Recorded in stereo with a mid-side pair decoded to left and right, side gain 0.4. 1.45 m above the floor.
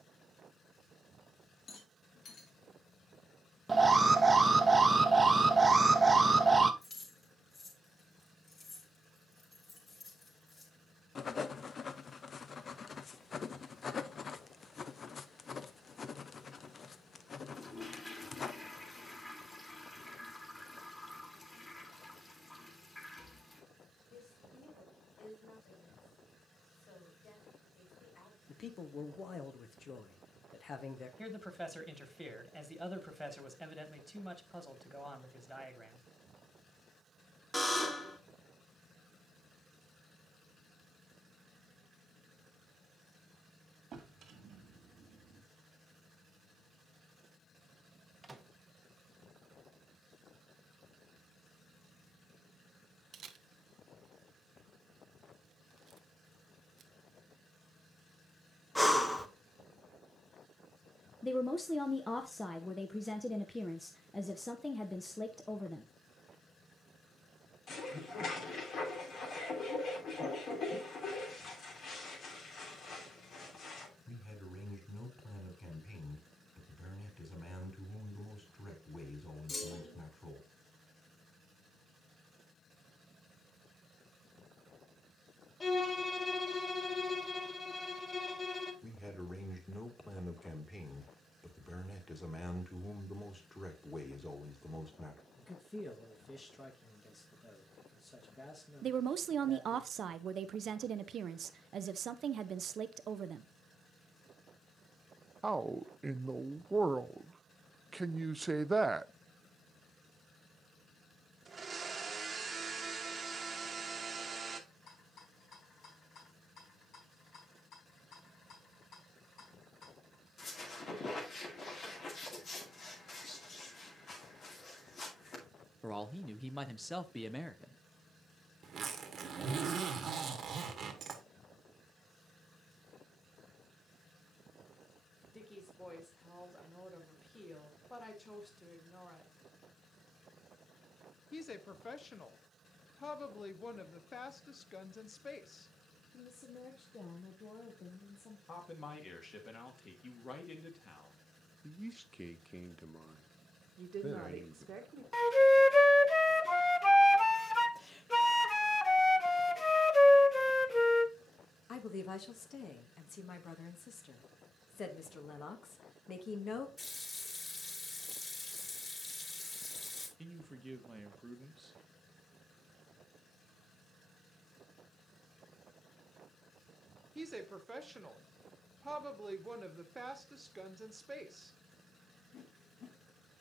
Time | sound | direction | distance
1.7 | a rattle | 60° left | 1.8 m
3.7 | an alarm | 25° right | 0.9 m
6.8 | keys jangling | 40° left | 3 m
11.2 | writing | 45° left | 0.6 m
17.5 | a toilet flushing | 20° left | 2 m
24.1 | a woman speaking | 70° left | 4 m
28.5 | a man speaking | 50° left | 1.2 m
31.2 | a man speaking | straight ahead | 1.9 m
37.5 | a buzzer | 10° left | 1.6 m
43.9 | a drawer | 65° right | 1.6 m
48.2 | a microwave | 25° right | 1.0 m
53.1 | a camera shutter | 60° right | 0.7 m
58.8 | breathing | 5° left | 1.0 m
61.2 | a woman speaking | 15° left | 0.9 m
67.7 | dishes clattering | 65° left | 3 m
74.1 | a man speaking | 25° left | 4 m
79.5 | a clunk | 55° left | 3.5 m
85.6 | a violin | 30° left | 1.6 m
88.8 | a man speaking | 20° left | 2 m
95.4 | a man speaking | 25° left | 1.5 m
98.8 | a woman speaking | 65° right | 0.6 m
105.4 | a man speaking | 25° right | 0.5 m
111.5 | a blender | 40° right | 1.2 m
114.7 | a rattle | 70° left | 4 m
120.4 | a squeak | 60° left | 2.5 m
125.8 | a man speaking | straight ahead | 0.6 m
128.6 | a zipper | 60° right | 1.3 m
135.3 | a woman speaking | 15° left | 2 m
141.3 | a woman speaking | 40° left | 0.9 m
146.1 | a woman speaking | 45° left | 1.3 m
148.5 | a man speaking | 40° left | 1.9 m
151.6 | a man speaking | straight ahead | 0.9 m
153.8 | a woman speaking | 65° right | 1.3 m
155.1 | a flute | 15° left | 0.5 m
161.7 | a woman speaking | 55° left | 1.5 m
166.8 | a running tap | 35° left | 3.5 m
170.2 | a man speaking | 15° right | 1.1 m
177.2 | a woman speaking | 25° right | 1.3 m
182.3 | a whoosh | 70° left | 2 m